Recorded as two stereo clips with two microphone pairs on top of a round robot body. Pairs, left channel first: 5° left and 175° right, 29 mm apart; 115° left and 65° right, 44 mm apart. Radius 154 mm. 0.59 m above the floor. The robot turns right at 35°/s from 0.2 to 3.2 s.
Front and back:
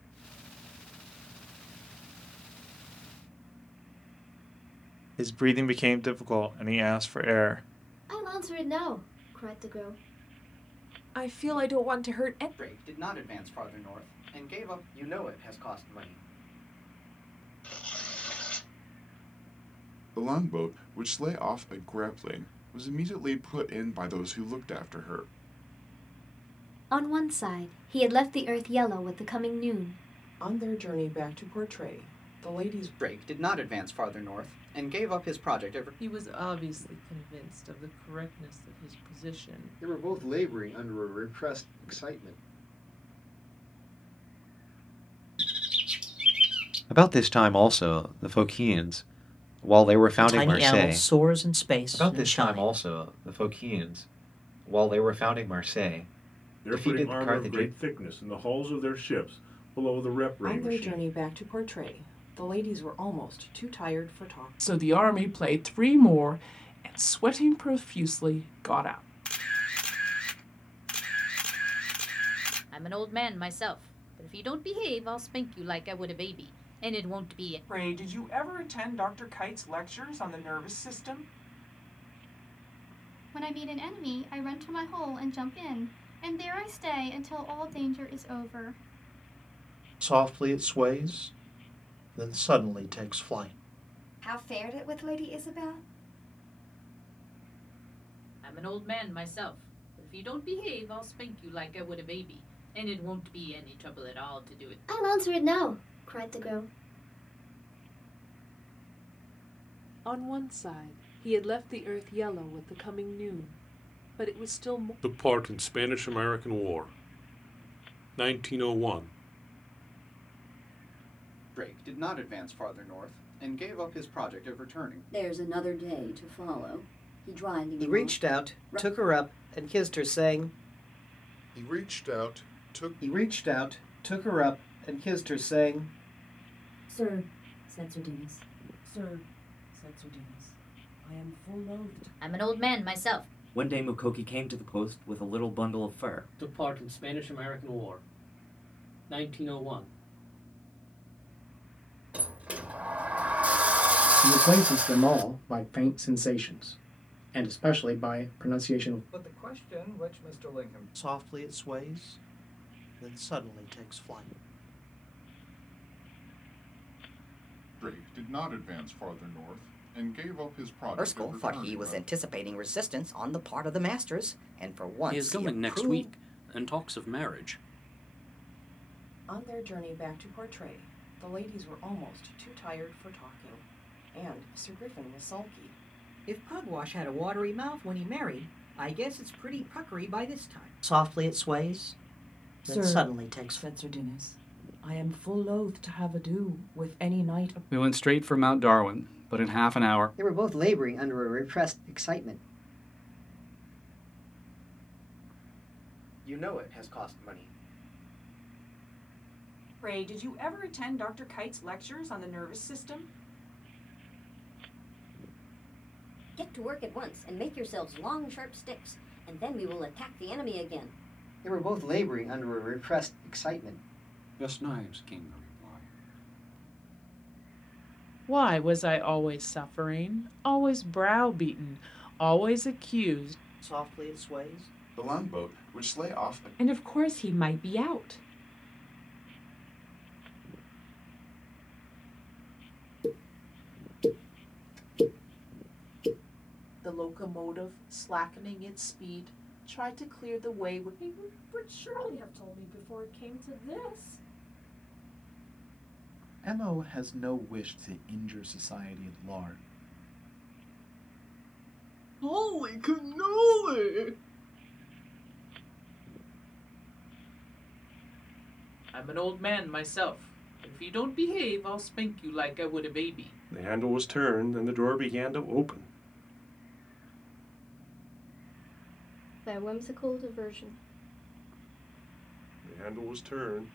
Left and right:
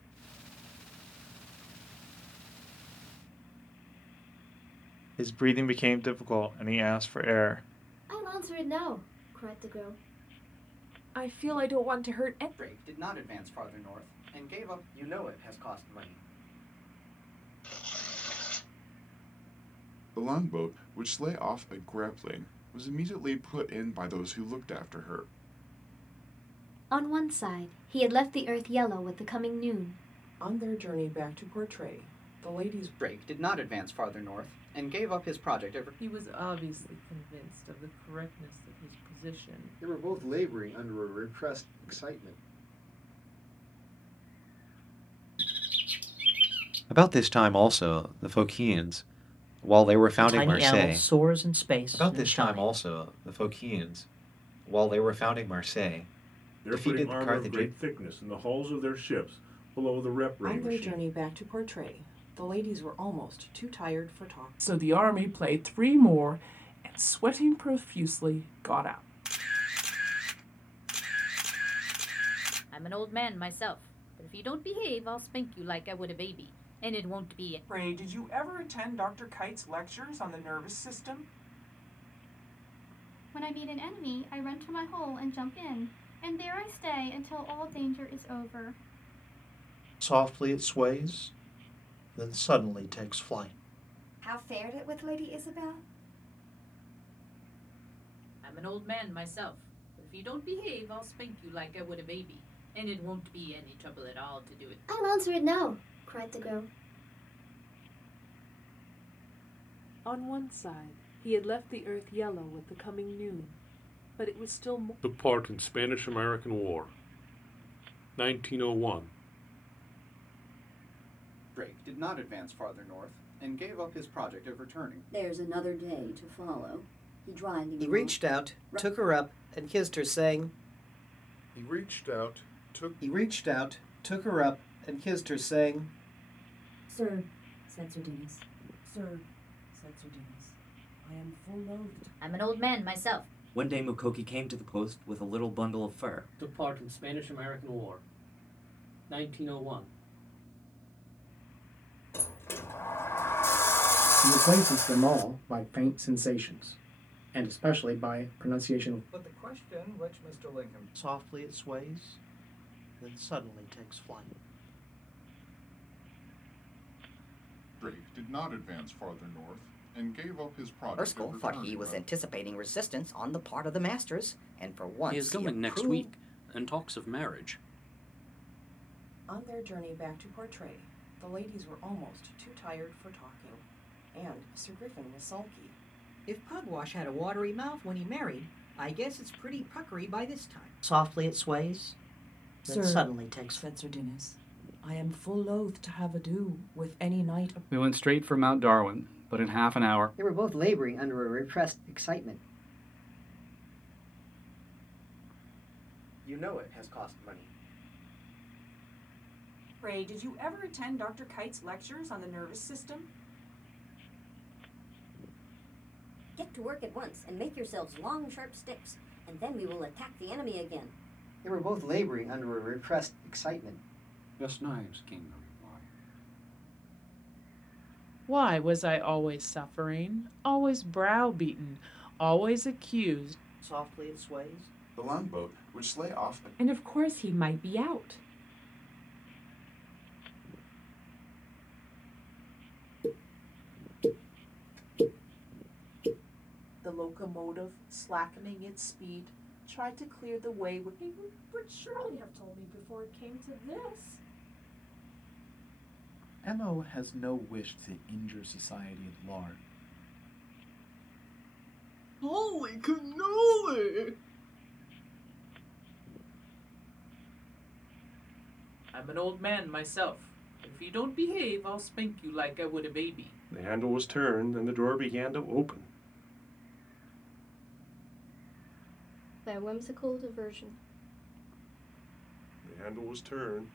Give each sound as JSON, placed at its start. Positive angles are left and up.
{"t": 5.2, "sound": "a man speaking", "azimuth_deg": 110, "distance_m": 0.6}
{"t": 8.1, "sound": "a woman speaking", "azimuth_deg": -105, "distance_m": 1.1}
{"t": 11.2, "sound": "a woman speaking", "azimuth_deg": -100, "distance_m": 0.8}
{"t": 12.6, "sound": "a man speaking", "azimuth_deg": -30, "distance_m": 2.0}
{"t": 14.9, "sound": "a man speaking", "azimuth_deg": -35, "distance_m": 2.0}
{"t": 17.6, "sound": "tearing paper", "azimuth_deg": 50, "distance_m": 0.6}
{"t": 20.2, "sound": "a man speaking", "azimuth_deg": -125, "distance_m": 0.8}
{"t": 26.9, "sound": "a woman speaking", "azimuth_deg": -115, "distance_m": 1.1}
{"t": 30.4, "sound": "a woman speaking", "azimuth_deg": -30, "distance_m": 1.5}
{"t": 33.0, "sound": "a man speaking", "azimuth_deg": -115, "distance_m": 1.1}
{"t": 36.0, "sound": "a woman speaking", "azimuth_deg": -95, "distance_m": 1.0}
{"t": 39.8, "sound": "a man speaking", "azimuth_deg": -50, "distance_m": 1.8}
{"t": 45.4, "sound": "a bird", "azimuth_deg": -115, "distance_m": 0.7}
{"t": 46.9, "sound": "a man speaking", "azimuth_deg": 20, "distance_m": 0.5}
{"t": 50.2, "sound": "a man speaking", "azimuth_deg": -70, "distance_m": 0.8}
{"t": 51.9, "sound": "a man speaking", "azimuth_deg": -160, "distance_m": 0.9}
{"t": 56.6, "sound": "a man speaking", "azimuth_deg": -5, "distance_m": 1.7}
{"t": 60.4, "sound": "a woman speaking", "azimuth_deg": -15, "distance_m": 1.9}
{"t": 64.6, "sound": "a woman speaking", "azimuth_deg": -50, "distance_m": 0.7}
{"t": 69.2, "sound": "a camera shutter", "azimuth_deg": 10, "distance_m": 0.9}
{"t": 72.7, "sound": "a woman speaking", "azimuth_deg": 120, "distance_m": 0.7}
{"t": 77.7, "sound": "a woman speaking", "azimuth_deg": -55, "distance_m": 2.5}
{"t": 83.3, "sound": "a woman speaking", "azimuth_deg": 95, "distance_m": 1.2}
{"t": 90.0, "sound": "a man speaking", "azimuth_deg": 165, "distance_m": 0.9}
{"t": 94.2, "sound": "a woman speaking", "azimuth_deg": -60, "distance_m": 2.0}
{"t": 98.4, "sound": "a woman speaking", "azimuth_deg": -40, "distance_m": 2.0}
{"t": 104.9, "sound": "a woman speaking", "azimuth_deg": -45, "distance_m": 2.0}
{"t": 110.0, "sound": "a woman speaking", "azimuth_deg": 90, "distance_m": 0.7}
{"t": 115.0, "sound": "a man speaking", "azimuth_deg": 90, "distance_m": 0.7}
{"t": 121.6, "sound": "a man speaking", "azimuth_deg": -45, "distance_m": 1.7}
{"t": 125.1, "sound": "a woman speaking", "azimuth_deg": -40, "distance_m": 1.5}
{"t": 127.8, "sound": "a man speaking", "azimuth_deg": 15, "distance_m": 0.9}
{"t": 131.6, "sound": "a man speaking", "azimuth_deg": 90, "distance_m": 0.8}
{"t": 133.0, "sound": "a man speaking", "azimuth_deg": 35, "distance_m": 1.0}
{"t": 136.9, "sound": "a woman speaking", "azimuth_deg": -35, "distance_m": 2.0}
{"t": 138.8, "sound": "a woman speaking", "azimuth_deg": -20, "distance_m": 1.7}
{"t": 142.2, "sound": "a woman speaking", "azimuth_deg": -75, "distance_m": 1.2}
{"t": 143.6, "sound": "a man speaking", "azimuth_deg": 10, "distance_m": 1.2}
{"t": 146.4, "sound": "a man speaking", "azimuth_deg": -45, "distance_m": 1.4}
{"t": 152.1, "sound": "a sliding door", "azimuth_deg": 140, "distance_m": 0.5}
{"t": 154.2, "sound": "a man speaking", "azimuth_deg": -40, "distance_m": 1.0}
{"t": 159.1, "sound": "a man speaking", "azimuth_deg": -35, "distance_m": 2.5}
{"t": 160.9, "sound": "a man speaking", "azimuth_deg": -85, "distance_m": 0.9}
{"t": 167.8, "sound": "a man speaking", "azimuth_deg": -135, "distance_m": 1.4}
{"t": 171.0, "sound": "a man speaking", "azimuth_deg": 150, "distance_m": 0.7}
{"t": 175.1, "sound": "a man speaking", "azimuth_deg": 70, "distance_m": 0.7}
{"t": 179.3, "sound": "a woman speaking", "azimuth_deg": -20, "distance_m": 1.8}
{"t": 186.3, "sound": "a man speaking", "azimuth_deg": -140, "distance_m": 0.9}
{"t": 190.8, "sound": "a man speaking", "azimuth_deg": -125, "distance_m": 1.0}
{"t": 192.7, "sound": "a woman speaking", "azimuth_deg": -140, "distance_m": 1.0}
{"t": 197.7, "sound": "a man speaking", "azimuth_deg": -45, "distance_m": 0.6}
{"t": 200.2, "sound": "a man speaking", "azimuth_deg": -115, "distance_m": 0.9}
{"t": 206.2, "sound": "a man speaking", "azimuth_deg": -65, "distance_m": 1.8}
{"t": 209.8, "sound": "a woman speaking", "azimuth_deg": -50, "distance_m": 1.8}
{"t": 216.4, "sound": "a woman speaking", "azimuth_deg": -35, "distance_m": 1.4}
{"t": 221.4, "sound": "a man speaking", "azimuth_deg": -55, "distance_m": 2.5}
{"t": 224.4, "sound": "a man speaking", "azimuth_deg": -75, "distance_m": 1.4}
{"t": 228.3, "sound": "a woman speaking", "azimuth_deg": 0, "distance_m": 0.6}
{"t": 233.6, "sound": "a man speaking", "azimuth_deg": -75, "distance_m": 1.4}
{"t": 235.0, "sound": "a man speaking", "azimuth_deg": -55, "distance_m": 2.0}
{"t": 236.6, "sound": "a woman speaking", "azimuth_deg": -35, "distance_m": 0.6}
{"t": 243.0, "sound": "a pop", "azimuth_deg": -70, "distance_m": 1.3}
{"t": 246.8, "sound": "a woman speaking", "azimuth_deg": -50, "distance_m": 2.0}
{"t": 251.0, "sound": "a woman speaking", "azimuth_deg": -5, "distance_m": 1.5}
{"t": 256.4, "sound": "a man speaking", "azimuth_deg": 150, "distance_m": 0.8}
{"t": 262.2, "sound": "a woman speaking", "azimuth_deg": -145, "distance_m": 0.6}
{"t": 268.9, "sound": "a woman speaking", "azimuth_deg": -40, "distance_m": 1.6}
{"t": 273.5, "sound": "a man speaking", "azimuth_deg": -115, "distance_m": 0.9}
{"t": 279.5, "sound": "a woman speaking", "azimuth_deg": 10, "distance_m": 1.0}
{"t": 282.6, "sound": "a man speaking", "azimuth_deg": -160, "distance_m": 1.0}